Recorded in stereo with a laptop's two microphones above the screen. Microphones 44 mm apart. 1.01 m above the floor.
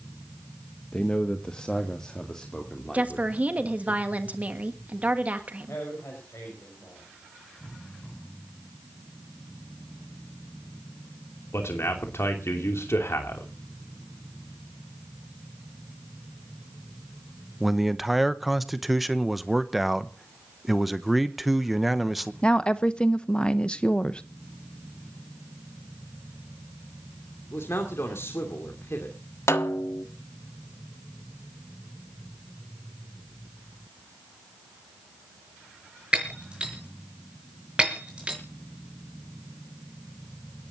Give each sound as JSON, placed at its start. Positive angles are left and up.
{"t": 0.9, "sound": "a man speaking", "side_deg": 30, "distance_m": 0.9}
{"t": 2.9, "sound": "a woman speaking", "side_deg": -35, "distance_m": 1.5}
{"t": 5.7, "sound": "a man speaking", "side_deg": 80, "distance_m": 6.5}
{"t": 11.5, "sound": "a man speaking", "side_deg": 75, "distance_m": 2.5}
{"t": 17.6, "sound": "a man speaking", "side_deg": -5, "distance_m": 0.7}
{"t": 22.4, "sound": "a woman speaking", "side_deg": 20, "distance_m": 0.8}
{"t": 27.5, "sound": "a man speaking", "side_deg": 65, "distance_m": 2.5}
{"t": 29.5, "sound": "a snare drum", "side_deg": 85, "distance_m": 1.3}
{"t": 36.1, "sound": "breaking glass", "side_deg": -20, "distance_m": 6.0}